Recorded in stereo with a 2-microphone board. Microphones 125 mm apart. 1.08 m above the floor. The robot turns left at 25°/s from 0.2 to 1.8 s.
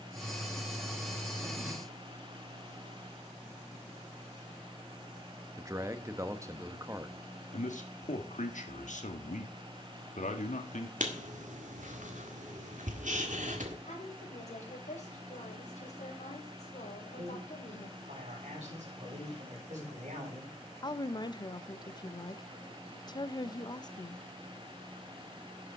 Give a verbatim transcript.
The drag develops into the cart. And this poor creature is so weak that I do not think... Having submitted her first lines to Sir Lawrence Sloane and Doctor Newman. By our absence of belief in her physical reality. I'll remind her of it if you like. Tell her you asked me.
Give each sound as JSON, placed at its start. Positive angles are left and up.
{"t": 5.6, "sound": "a man speaking", "side_deg": -25, "distance_m": 1.1}
{"t": 7.5, "sound": "a man speaking", "side_deg": 75, "distance_m": 1.7}
{"t": 11.0, "sound": "writing", "side_deg": -80, "distance_m": 1.9}
{"t": 13.8, "sound": "a woman speaking", "side_deg": 65, "distance_m": 5.0}
{"t": 17.2, "sound": "a man speaking", "side_deg": -65, "distance_m": 5.5}
{"t": 20.8, "sound": "a woman speaking", "side_deg": 35, "distance_m": 0.8}